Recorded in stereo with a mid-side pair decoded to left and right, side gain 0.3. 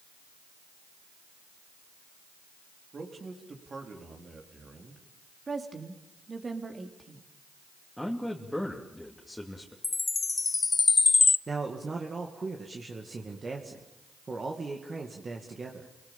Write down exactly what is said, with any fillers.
Roachmouth departed on that errand. Dresden, November eighteenth. I'm glad Bernard did, said Miss Bennet. Now it was not at all queer that she should have seen him dancing, for all the eight cranes had danced together,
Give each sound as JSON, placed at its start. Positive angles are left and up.
{"t": 2.9, "sound": "a man speaking", "azimuth_deg": -55, "distance_m": 4.0}
{"t": 5.5, "sound": "a woman speaking", "azimuth_deg": -45, "distance_m": 3.0}
{"t": 8.0, "sound": "a man speaking", "azimuth_deg": 5, "distance_m": 2.5}
{"t": 9.8, "sound": "a chime", "azimuth_deg": 40, "distance_m": 0.5}
{"t": 11.5, "sound": "a man speaking", "azimuth_deg": -45, "distance_m": 2.5}